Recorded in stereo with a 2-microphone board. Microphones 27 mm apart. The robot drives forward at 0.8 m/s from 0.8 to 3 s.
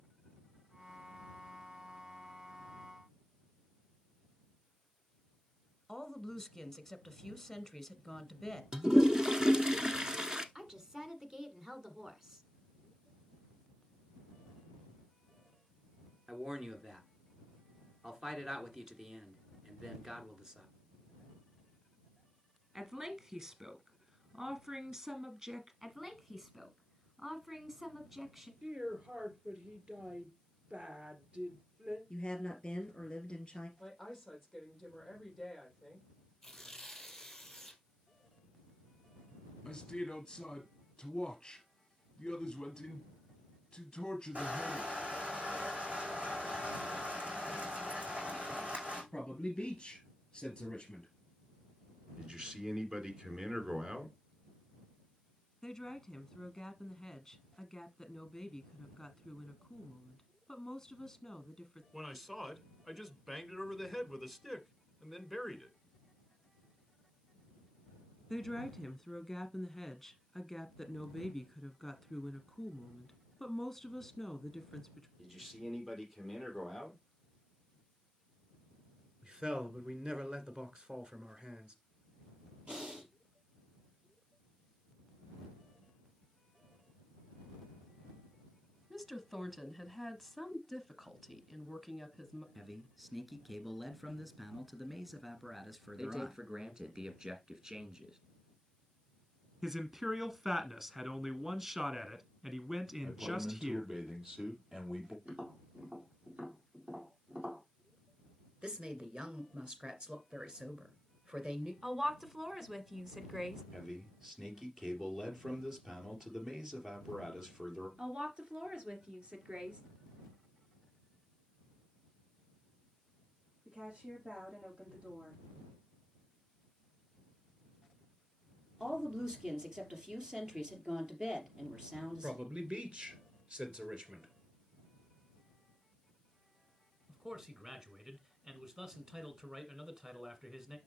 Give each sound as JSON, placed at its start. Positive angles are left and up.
{"t": 5.9, "sound": "a woman speaking", "side_deg": 15, "distance_m": 1.1}
{"t": 8.7, "sound": "a toilet flushing", "side_deg": -25, "distance_m": 0.7}
{"t": 10.6, "sound": "a woman speaking", "side_deg": -20, "distance_m": 1.6}
{"t": 16.3, "sound": "a man speaking", "side_deg": -25, "distance_m": 2.0}
{"t": 22.8, "sound": "a woman speaking", "side_deg": -30, "distance_m": 1.6}
{"t": 25.8, "sound": "a woman speaking", "side_deg": -15, "distance_m": 1.5}
{"t": 28.6, "sound": "a woman speaking", "side_deg": -60, "distance_m": 3.0}
{"t": 32.1, "sound": "a woman speaking", "side_deg": 40, "distance_m": 2.5}
{"t": 33.8, "sound": "a woman speaking", "side_deg": 10, "distance_m": 4.5}
{"t": 36.4, "sound": "tearing paper", "side_deg": 20, "distance_m": 1.8}
{"t": 39.6, "sound": "a man speaking", "side_deg": 25, "distance_m": 1.4}
{"t": 44.4, "sound": "crushing", "side_deg": -65, "distance_m": 5.5}
{"t": 49.1, "sound": "a man speaking", "side_deg": 30, "distance_m": 2.5}
{"t": 52.2, "sound": "a man speaking", "side_deg": -35, "distance_m": 1.8}
{"t": 55.6, "sound": "a woman speaking", "side_deg": 20, "distance_m": 1.1}
{"t": 61.9, "sound": "a man speaking", "side_deg": -5, "distance_m": 1.2}
{"t": 68.3, "sound": "a woman speaking", "side_deg": 10, "distance_m": 1.0}
{"t": 75.2, "sound": "a man speaking", "side_deg": -5, "distance_m": 4.5}
{"t": 79.2, "sound": "a man speaking", "side_deg": -45, "distance_m": 1.7}
{"t": 82.7, "sound": "breathing", "side_deg": -35, "distance_m": 4.5}
{"t": 88.9, "sound": "a woman speaking", "side_deg": -10, "distance_m": 1.0}
{"t": 92.5, "sound": "a man speaking", "side_deg": -5, "distance_m": 1.3}
{"t": 96.0, "sound": "a man speaking", "side_deg": -35, "distance_m": 2.5}
{"t": 99.6, "sound": "a man speaking", "side_deg": -20, "distance_m": 1.3}
{"t": 103.0, "sound": "a man speaking", "side_deg": -25, "distance_m": 4.0}
{"t": 105.2, "sound": "tapping", "side_deg": -70, "distance_m": 4.5}
{"t": 108.6, "sound": "a woman speaking", "side_deg": -45, "distance_m": 2.0}
{"t": 111.8, "sound": "a woman speaking", "side_deg": -20, "distance_m": 1.1}
{"t": 113.7, "sound": "a man speaking", "side_deg": -15, "distance_m": 3.5}
{"t": 118.0, "sound": "a woman speaking", "side_deg": -45, "distance_m": 2.5}
{"t": 123.7, "sound": "a woman speaking", "side_deg": -50, "distance_m": 4.5}
{"t": 128.8, "sound": "a woman speaking", "side_deg": -25, "distance_m": 3.0}
{"t": 132.2, "sound": "a man speaking", "side_deg": -55, "distance_m": 2.0}
{"t": 137.1, "sound": "a man speaking", "side_deg": -25, "distance_m": 1.4}